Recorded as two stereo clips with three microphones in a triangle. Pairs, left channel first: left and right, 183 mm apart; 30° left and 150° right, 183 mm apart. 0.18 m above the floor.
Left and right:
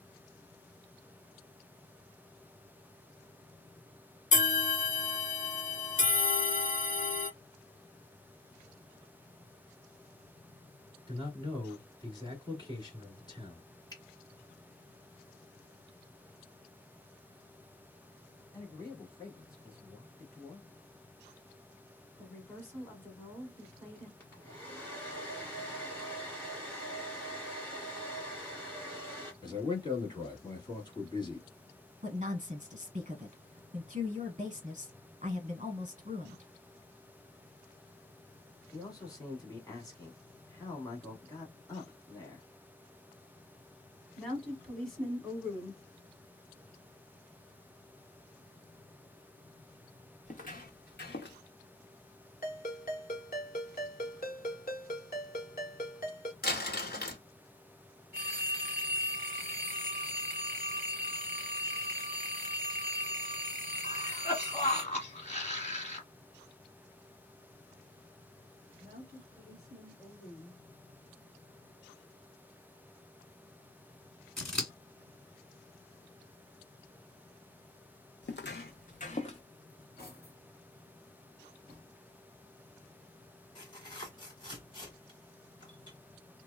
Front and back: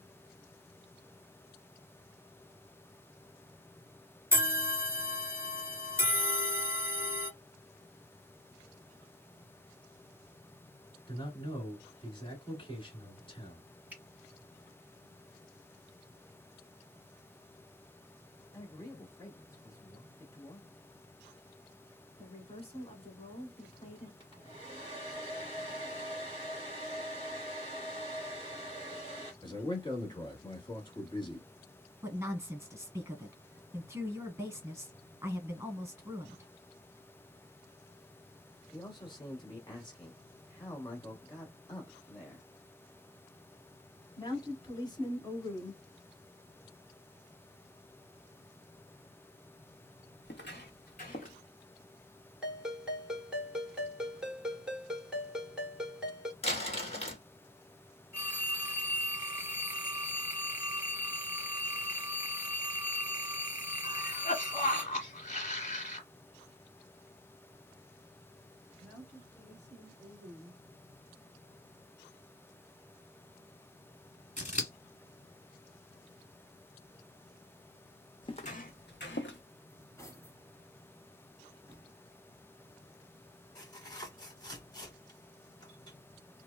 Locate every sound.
4.3 s a bell: 135° left, 0.8 m
11.1 s a man speaking: 50° left, 1.5 m
13.9 s a finger snap: 140° left, 1.2 m
18.5 s a man speaking: 55° left, 1.6 m
22.2 s a woman speaking: 20° left, 1.4 m
24.2 s a hair dryer: 165° left, 1.3 m
29.4 s a man speaking: 55° left, 1.2 m
32.0 s a woman speaking: 80° right, 1.3 m
38.7 s a man speaking: 50° left, 1.4 m
44.2 s a woman speaking: 5° left, 1.5 m
50.2 s footsteps: 45° left, 0.9 m; by 51.4 s 80° left, 1.0 m
52.4 s a ringtone: 125° left, 0.9 m
56.4 s crumpling: 80° left, 1.2 m
58.1 s a phone ringing: 80° right, 1.2 m
63.8 s a cough: 60° left, 1.7 m
68.8 s a woman speaking: 100° left, 1.5 m
74.4 s scissors: straight ahead, 1.5 m
78.2 s footsteps: 90° left, 0.5 m; by 79.4 s 30° left, 0.9 m
79.7 s cutlery clinking: 100° left, 1.5 m
83.5 s tearing paper: 70° left, 1.8 m